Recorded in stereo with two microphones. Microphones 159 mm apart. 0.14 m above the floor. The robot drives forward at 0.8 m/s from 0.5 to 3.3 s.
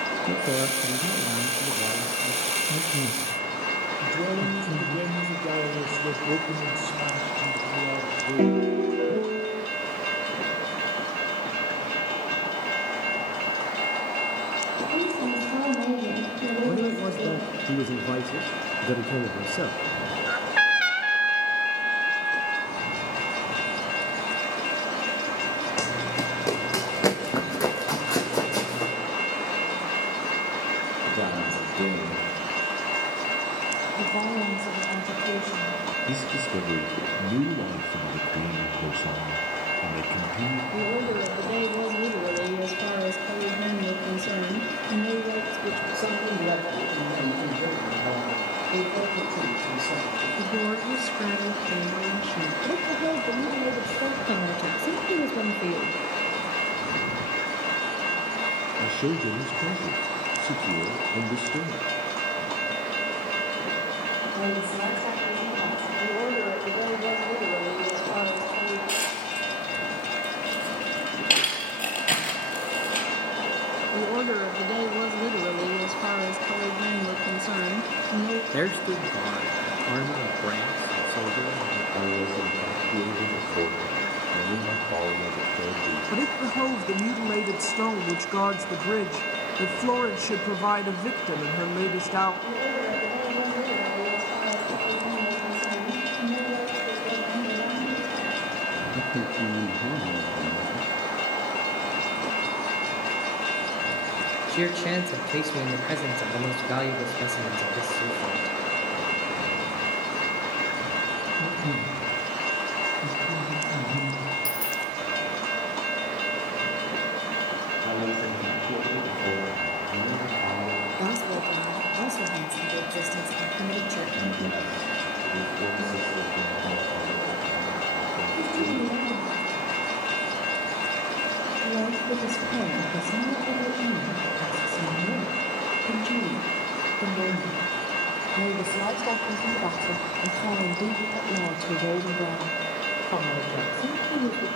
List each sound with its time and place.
0.3 s a man speaking: 30° right (ahead or behind), 2.5 m; by 2.6 s 20° right (ahead or behind), 3.5 m
2.7 s a man speaking: 60° left (ahead or behind), 2.5 m; by 5.0 s 55° left (ahead or behind), 2.5 m
4.0 s a man speaking: 45° right (ahead or behind), 3.5 m
8.4 s a piano: 60° right (ahead or behind), 0.5 m
14.8 s a woman speaking: 75° right (ahead or behind), 7.5 m
16.6 s a man speaking: 40° left (ahead or behind), 1.5 m
20.3 s a trumpet: 10° right (ahead or behind), 1.1 m
25.8 s running footsteps: 20° left (ahead or behind), 1.4 m; by 28.9 s 25° left (ahead or behind), 4 m
31.1 s a man speaking: 75° right (ahead or behind), 6.5 m
34.0 s a woman speaking: 50° left (ahead or behind), 7 m
36.1 s a man speaking: 60° right (ahead or behind), 2.5 m
40.7 s a woman speaking: 50° right (ahead or behind), 2 m
45.9 s a man speaking: 80° right, 6.5 m
50.4 s a woman speaking: centre (ahead or behind), 1.6 m
52.6 s a woman speaking: 40° right (ahead or behind), 2.5 m
54.2 s a woman speaking: 45° left (ahead or behind), 2 m
58.8 s a man speaking: 30° right (ahead or behind), 2 m
64.3 s a woman speaking: 30° right (ahead or behind), 9.5 m
66.0 s a woman speaking: 25° left (ahead or behind), 5.5 m
68.9 s dishes clattering: 60° left (ahead or behind), 3 m
73.9 s a woman speaking: 30° right (ahead or behind), 1.2 m
78.5 s a man speaking: 10° left (ahead or behind), 1.4 m
81.9 s a man speaking: 35° right (ahead or behind), 4.5 m
86.1 s a woman speaking: 20° left (ahead or behind), 1.1 m
92.4 s a woman speaking: 60° right (ahead or behind), 6.5 m
99.0 s a man speaking: 15° right (ahead or behind), 2.5 m
104.5 s a man speaking: centre (ahead or behind), 2.5 m
111.4 s a man speaking: 75° right (ahead or behind), 5 m
114.5 s a dropped coin: 65° right (ahead or behind), 3 m
117.8 s a man speaking: 60° right (ahead or behind), 8 m
120.9 s a woman speaking: 50° right (ahead or behind), 2.5 m
124.2 s a man speaking: 65° right (ahead or behind), 6.5 m
128.3 s a woman speaking: 70° right (ahead or behind), 8.5 m
131.6 s a woman speaking: centre (ahead or behind), 4.5 m
138.4 s a woman speaking: 30° left (ahead or behind), 5 m
143.1 s a woman speaking: 40° left (ahead or behind), 5 m